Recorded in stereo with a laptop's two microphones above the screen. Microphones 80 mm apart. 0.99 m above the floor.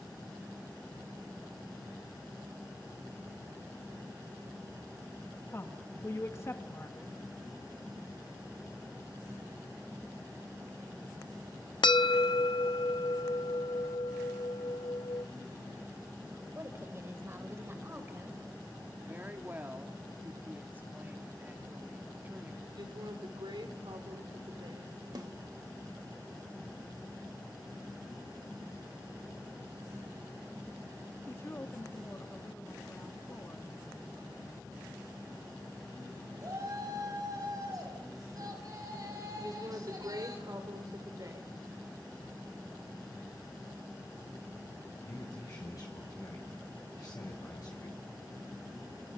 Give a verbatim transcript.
Oh, will you accept Margaret? Very well, he explained angrily. Drink is one of the grave problems of the day. He threw open the door of a room on the ground floor. It is one of the grave problems of the day. The invitation is for tonight. He sent it last week.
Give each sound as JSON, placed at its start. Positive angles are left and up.
{"t": 5.5, "sound": "a woman speaking", "side_deg": 35, "distance_m": 1.4}
{"t": 11.8, "sound": "a bell", "side_deg": 70, "distance_m": 0.6}
{"t": 16.6, "sound": "a woman speaking", "side_deg": -30, "distance_m": 4.0}
{"t": 19.1, "sound": "a woman speaking", "side_deg": -20, "distance_m": 2.5}
{"t": 22.7, "sound": "a woman speaking", "side_deg": -80, "distance_m": 3.5}
{"t": 25.1, "sound": "a snare drum", "side_deg": -60, "distance_m": 2.0}
{"t": 31.3, "sound": "a woman speaking", "side_deg": 35, "distance_m": 2.5}
{"t": 36.4, "sound": "a shout", "side_deg": -55, "distance_m": 6.5}
{"t": 39.4, "sound": "a woman speaking", "side_deg": -55, "distance_m": 3.0}
{"t": 45.0, "sound": "a man speaking", "side_deg": 55, "distance_m": 4.0}